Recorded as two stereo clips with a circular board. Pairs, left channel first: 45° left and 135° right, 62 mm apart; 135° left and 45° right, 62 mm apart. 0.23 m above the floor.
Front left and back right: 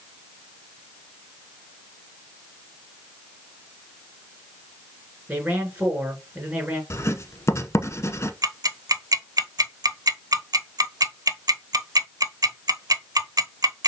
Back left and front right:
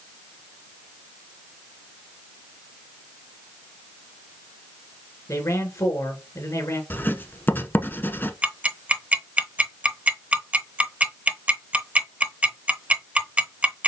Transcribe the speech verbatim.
They ran four, and then they ran...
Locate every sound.
5.3 s a man speaking: 160° left, 3 m
6.9 s writing: 80° left, 0.9 m
8.4 s ticking: 115° right, 0.8 m